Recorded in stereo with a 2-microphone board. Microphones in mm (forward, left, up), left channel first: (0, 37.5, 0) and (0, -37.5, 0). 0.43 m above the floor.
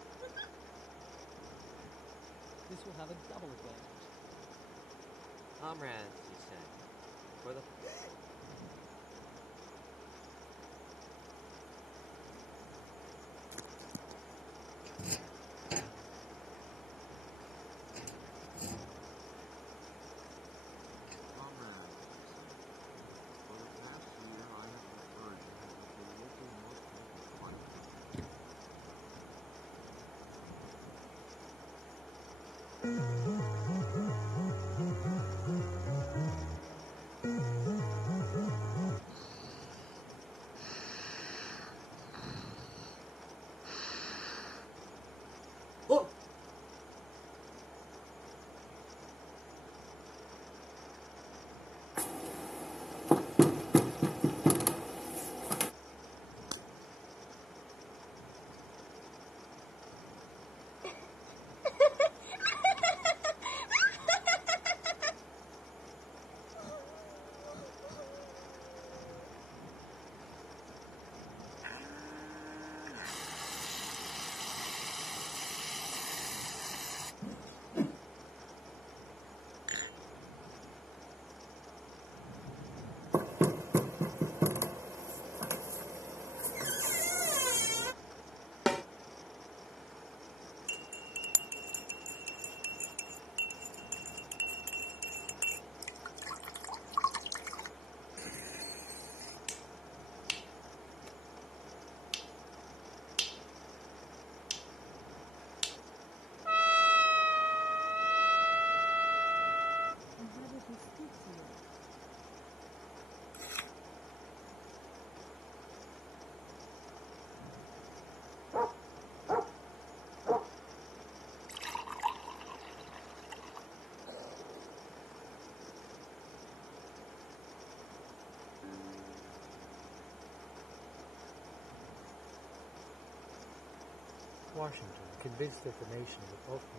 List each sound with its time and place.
0.2 s a giggle: 70° right (ahead or behind)
2.7 s a man speaking: 10° left (ahead or behind)
5.6 s a man speaking: 15° right (ahead or behind)
7.8 s a gasp: 40° left (ahead or behind)
13.5 s a crack: 35° right (ahead or behind)
14.9 s a cupboard door: 15° right (ahead or behind)
21.4 s a man speaking: 65° right (ahead or behind)
28.1 s a thud: 5° right (ahead or behind)
32.8 s a piano: 45° left (ahead or behind)
39.1 s snoring: 15° left (ahead or behind)
45.9 s a shout: 20° right (ahead or behind)
52.0 s knocking: centre (ahead or behind)
56.5 s breaking glass: 70° right (ahead or behind)
60.8 s laughter: 25° left (ahead or behind)
66.3 s crying: 65° left (ahead or behind)
71.6 s a blender: 30° right (ahead or behind)
73.0 s frying: 5° left (ahead or behind)
77.2 s a whoosh: 30° left (ahead or behind)
79.7 s a rattle: 70° right (ahead or behind)
83.1 s knocking: 40° right (ahead or behind)
88.7 s a snare drum: 5° left (ahead or behind)
90.7 s cutlery clinking: 35° right (ahead or behind)
95.8 s dripping: 50° left (ahead or behind)
98.2 s dishes clattering: 30° right (ahead or behind)
99.5 s a finger snap: 5° right (ahead or behind)
106.5 s a trumpet: 20° right (ahead or behind)
110.2 s a woman speaking: 65° left (ahead or behind)
113.3 s chewing: 30° left (ahead or behind)
118.5 s a dog barking: 20° right (ahead or behind)
121.5 s a splash: 5° left (ahead or behind)
124.1 s a cough: 50° right (ahead or behind)
128.6 s a guitar: 40° right (ahead or behind)
134.5 s a man speaking: 35° right (ahead or behind)